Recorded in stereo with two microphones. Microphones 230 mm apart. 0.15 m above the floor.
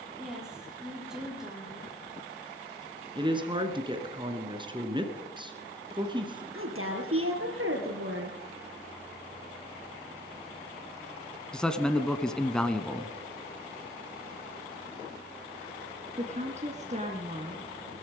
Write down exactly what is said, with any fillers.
Yes, I do, darling. It is hard to get economists to admit this. Well, Heath, I doubt if you ever heard the word. To such men, the book is invaluable. The Countess Darnley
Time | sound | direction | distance
0.2 | a woman speaking | 5° right (ahead or behind) | 4.5 m
3.1 | a woman speaking | 20° right (ahead or behind) | 2 m
6.5 | a woman speaking | 65° right (ahead or behind) | 4 m
11.5 | a man speaking | 5° left (ahead or behind) | 1.1 m
16.2 | a woman speaking | 30° right (ahead or behind) | 1.9 m